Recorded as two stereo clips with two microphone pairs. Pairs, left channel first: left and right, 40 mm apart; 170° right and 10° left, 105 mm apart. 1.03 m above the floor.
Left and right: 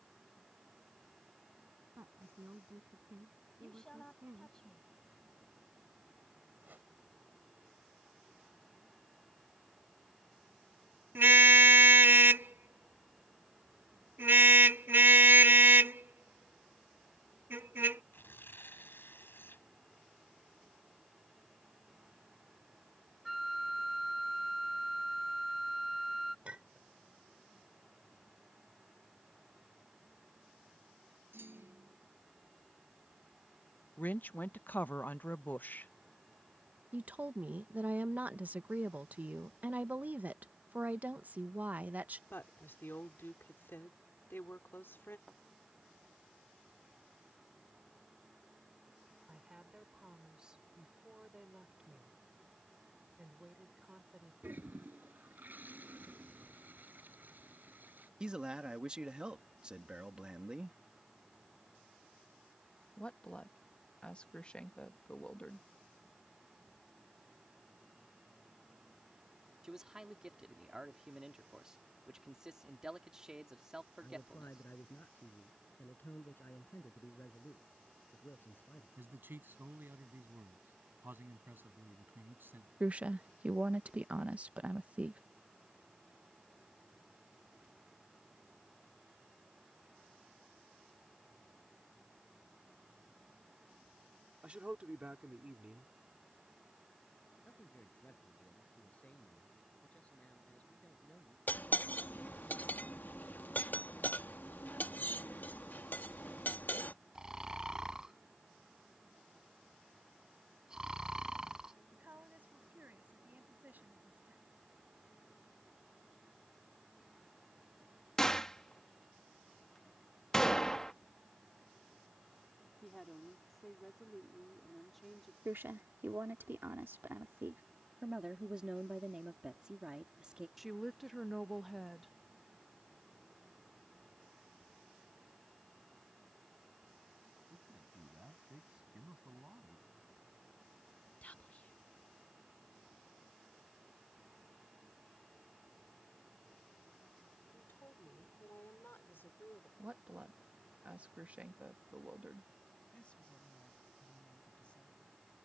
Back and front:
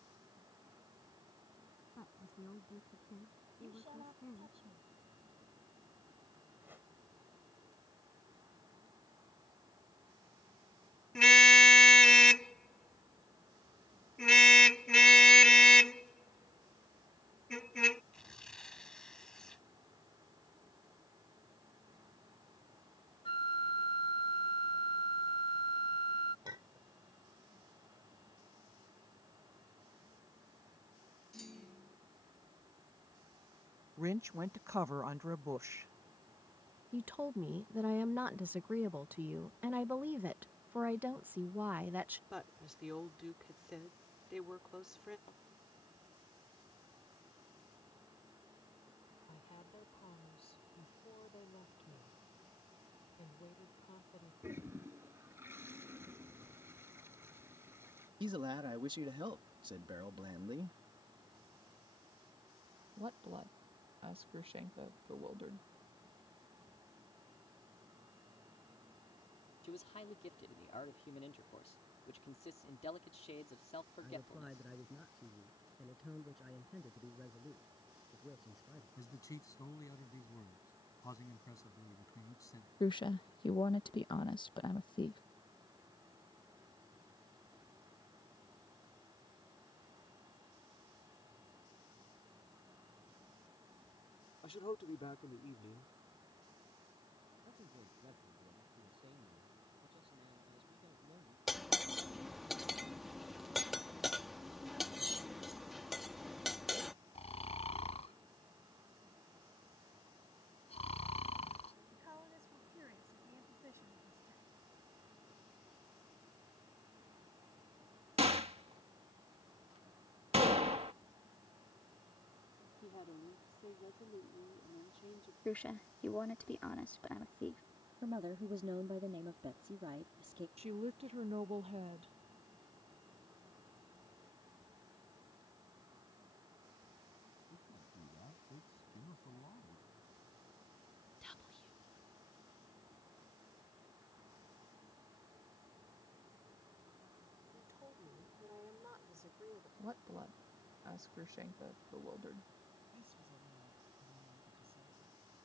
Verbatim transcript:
But with no discipline, they you were shall not touch me. Wrench went to cover under a bush. You told me that I am not disagreeable to you, and I believe it, for I don't see why that sh- But, as the old Duke had said, they were close friends. I had their promise before they left me, and waited confidently. He's a lad I wish you to help, said Beryl blandly. What blood? Asked Grushenka, bewildered. She was highly gifted in the art of human intercourse, which consists in delicate shades of self-forgetfulness. I replied that I was not too weak, in a tone which I intended to be resolute, but Wilson spite. As the chief slowly uttered these words, pausing impressively between each sentence. Grusha, you wanted to be honest, but I'm a thief. I should hope to be back in the evening. Nothing very dreadful to ask you to say me, but just now, as we don't know you. The colonists were furious at the imposition of this tax. He had only to say resolutely and unchangeably. Grusha, you wanted to be honest, but I'm a thief. Her mother, who was known by the name of Betsy Wright, escaped. She lifted her noble head. You can't do that. They'd skin us alive. W. You told me that I am not disagreeable. What blood? Asked Grushenka, bewildered. This was a lad.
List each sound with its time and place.
1.9 s a woman speaking: 105° right
3.6 s a woman speaking: 20° left
6.6 s a whoosh: 60° right
11.2 s a car horn: 85° right
18.1 s tearing paper: 105° left
23.2 s a flute: straight behind
26.4 s a clink: 35° right
31.3 s a clunk: 80° right
34.0 s a woman speaking: 65° left
36.9 s a woman speaking: 55° right
42.3 s a woman speaking: 95° left
45.3 s a thud: 175° right
49.3 s a woman speaking: 160° right
54.4 s a toilet flushing: 55° right
58.2 s a man speaking: 25° right
63.0 s a woman speaking: 30° left
69.6 s a man speaking: 165° right
74.0 s a man speaking: 100° left
79.0 s a man speaking: 110° right
82.8 s a woman speaking: 135° right
94.4 s a man speaking: 145° right
97.4 s a man speaking: 40° left
101.5 s cutlery clinking: 95° left
107.2 s snoring: 160° right
111.9 s a woman speaking: 55° right
118.2 s a gunshot: 15° left
122.8 s a woman speaking: 175° left
125.5 s a woman speaking: 90° right
128.0 s a woman speaking: 25° right
130.6 s a woman speaking: 5° right
137.5 s a man speaking: 150° right
141.2 s whispering: 105° left
147.5 s a woman speaking: 75° left
149.8 s a woman speaking: 40° right
152.9 s a woman speaking: 35° left